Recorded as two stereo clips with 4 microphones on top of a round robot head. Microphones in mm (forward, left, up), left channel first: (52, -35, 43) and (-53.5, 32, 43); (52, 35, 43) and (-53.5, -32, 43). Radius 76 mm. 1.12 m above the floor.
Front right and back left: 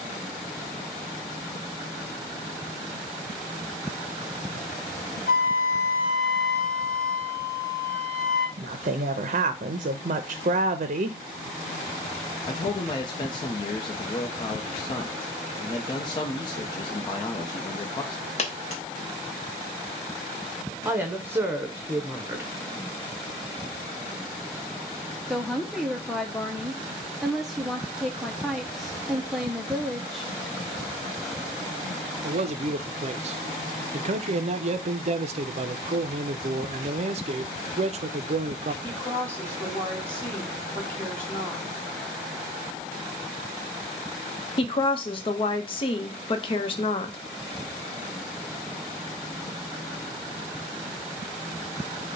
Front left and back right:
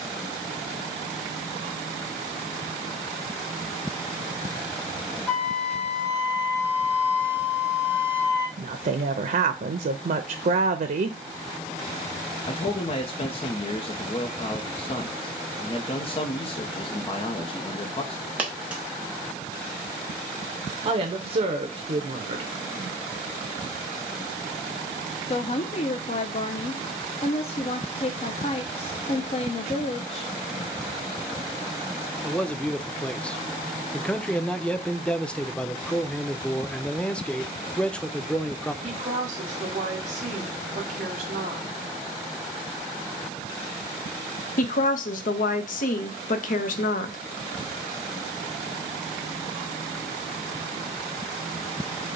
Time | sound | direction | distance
5.3 | a flute | 50° right | 1.1 m
8.6 | a woman speaking | straight behind | 0.5 m
12.5 | a man speaking | 10° left | 0.8 m
18.4 | a dropped coin | 70° right | 0.8 m
20.9 | a woman speaking | 145° right | 0.8 m
25.3 | a woman speaking | 60° left | 0.6 m
32.2 | a man speaking | 115° left | 0.5 m
38.8 | a woman speaking | 115° right | 2.5 m
44.6 | a woman speaking | 15° left | 0.8 m